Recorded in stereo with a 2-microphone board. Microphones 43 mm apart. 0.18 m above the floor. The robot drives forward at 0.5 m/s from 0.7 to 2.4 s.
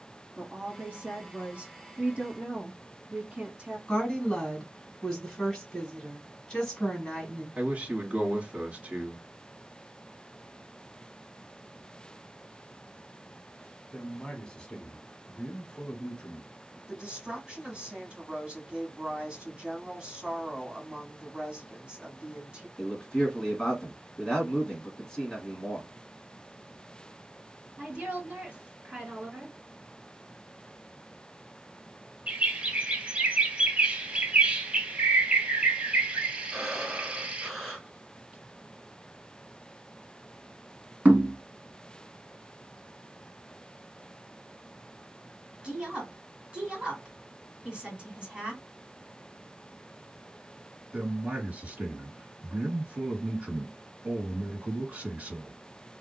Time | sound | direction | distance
0.4 | a woman speaking | 30° right (ahead or behind) | 1.1 m
3.9 | a woman speaking | 10° left (ahead or behind) | 1.4 m
7.5 | a man speaking | 30° right (ahead or behind) | 1.3 m
13.9 | a man speaking | 20° left (ahead or behind) | 1.0 m
16.9 | a woman speaking | 25° right (ahead or behind) | 1.2 m
22.8 | a man speaking | 15° left (ahead or behind) | 1.6 m
27.8 | a woman speaking | 35° right (ahead or behind) | 2 m
32.3 | a bird | 30° right (ahead or behind) | 0.8 m
36.5 | breathing | 10° right (ahead or behind) | 1.4 m
41.0 | knocking | 35° right (ahead or behind) | 1.2 m
45.6 | a woman speaking | 25° right (ahead or behind) | 1.7 m
50.9 | a man speaking | 35° right (ahead or behind) | 2 m